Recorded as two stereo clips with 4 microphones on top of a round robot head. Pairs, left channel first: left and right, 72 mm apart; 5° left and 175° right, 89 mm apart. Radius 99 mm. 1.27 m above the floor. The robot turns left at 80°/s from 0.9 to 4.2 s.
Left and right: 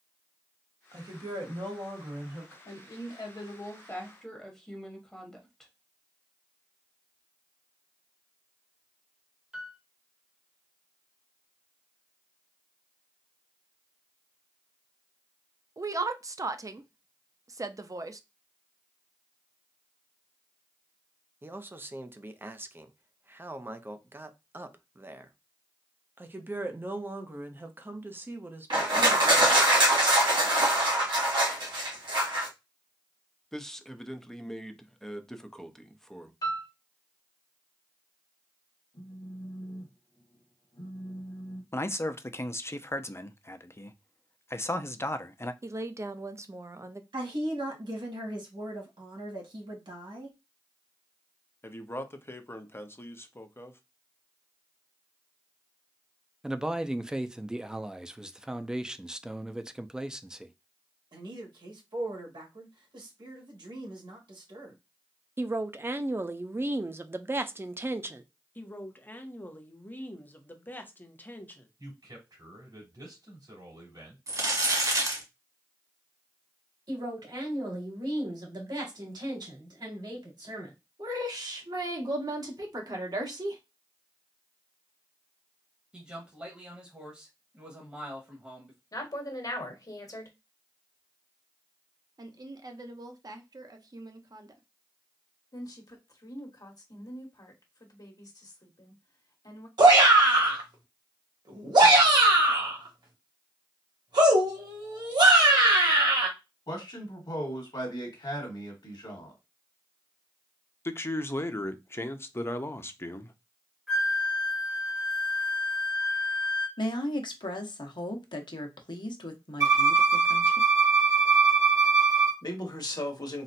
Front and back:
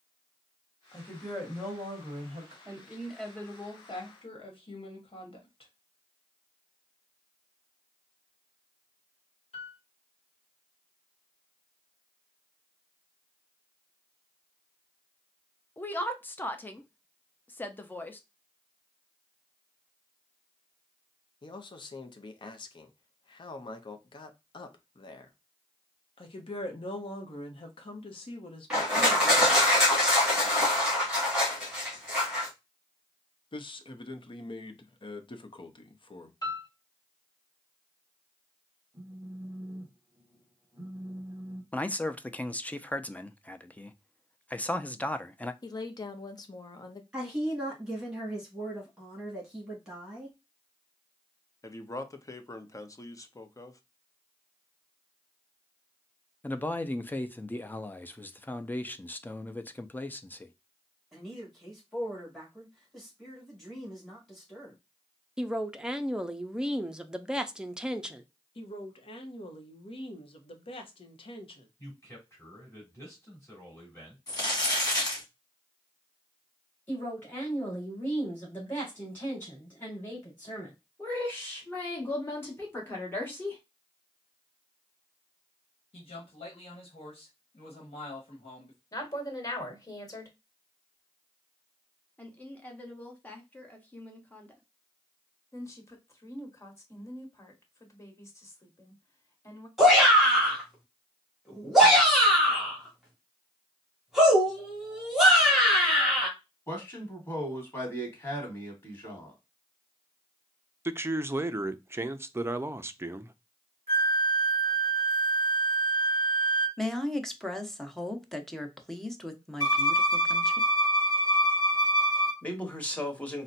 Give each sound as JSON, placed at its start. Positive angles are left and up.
{"t": 0.9, "sound": "a woman speaking", "azimuth_deg": -55, "distance_m": 1.3}
{"t": 2.6, "sound": "a woman speaking", "azimuth_deg": 130, "distance_m": 1.2}
{"t": 9.5, "sound": "a piano", "azimuth_deg": -15, "distance_m": 1.1}
{"t": 15.8, "sound": "a woman speaking", "azimuth_deg": -60, "distance_m": 0.5}
{"t": 21.4, "sound": "a man speaking", "azimuth_deg": -30, "distance_m": 0.6}
{"t": 26.2, "sound": "a woman speaking", "azimuth_deg": -30, "distance_m": 0.8}
{"t": 28.7, "sound": "crushing", "azimuth_deg": -95, "distance_m": 1.7}
{"t": 33.5, "sound": "a man speaking", "azimuth_deg": 5, "distance_m": 0.7}
{"t": 36.4, "sound": "a piano", "azimuth_deg": 50, "distance_m": 1.3}
{"t": 38.9, "sound": "a phone buzzing", "azimuth_deg": 115, "distance_m": 1.2}
{"t": 41.7, "sound": "a man speaking", "azimuth_deg": 70, "distance_m": 0.6}
{"t": 45.6, "sound": "a woman speaking", "azimuth_deg": -40, "distance_m": 0.6}
{"t": 47.1, "sound": "a woman speaking", "azimuth_deg": -95, "distance_m": 1.7}
{"t": 51.6, "sound": "a man speaking", "azimuth_deg": 45, "distance_m": 0.8}
{"t": 56.4, "sound": "a man speaking", "azimuth_deg": -25, "distance_m": 0.5}
{"t": 61.1, "sound": "a man speaking", "azimuth_deg": -85, "distance_m": 1.7}
{"t": 65.4, "sound": "a woman speaking", "azimuth_deg": -105, "distance_m": 0.5}
{"t": 68.5, "sound": "a woman speaking", "azimuth_deg": 25, "distance_m": 0.8}
{"t": 71.8, "sound": "a man speaking", "azimuth_deg": -60, "distance_m": 2.5}
{"t": 74.3, "sound": "crumpling", "azimuth_deg": -50, "distance_m": 2.0}
{"t": 76.9, "sound": "a woman speaking", "azimuth_deg": -65, "distance_m": 2.5}
{"t": 81.0, "sound": "a woman speaking", "azimuth_deg": -65, "distance_m": 1.5}
{"t": 85.9, "sound": "a man speaking", "azimuth_deg": -20, "distance_m": 1.3}
{"t": 88.9, "sound": "a woman speaking", "azimuth_deg": 50, "distance_m": 1.4}
{"t": 92.2, "sound": "a woman speaking", "azimuth_deg": -70, "distance_m": 0.9}
{"t": 95.5, "sound": "a woman speaking", "azimuth_deg": 60, "distance_m": 1.3}
{"t": 99.8, "sound": "a shout", "azimuth_deg": -90, "distance_m": 1.4}
{"t": 106.7, "sound": "a man speaking", "azimuth_deg": 60, "distance_m": 1.5}
{"t": 110.8, "sound": "a man speaking", "azimuth_deg": 130, "distance_m": 0.5}
{"t": 113.9, "sound": "a flute", "azimuth_deg": 180, "distance_m": 0.7}
{"t": 116.8, "sound": "a woman speaking", "azimuth_deg": 90, "distance_m": 0.8}
{"t": 119.6, "sound": "a violin", "azimuth_deg": -45, "distance_m": 1.5}
{"t": 122.4, "sound": "a man speaking", "azimuth_deg": 75, "distance_m": 1.3}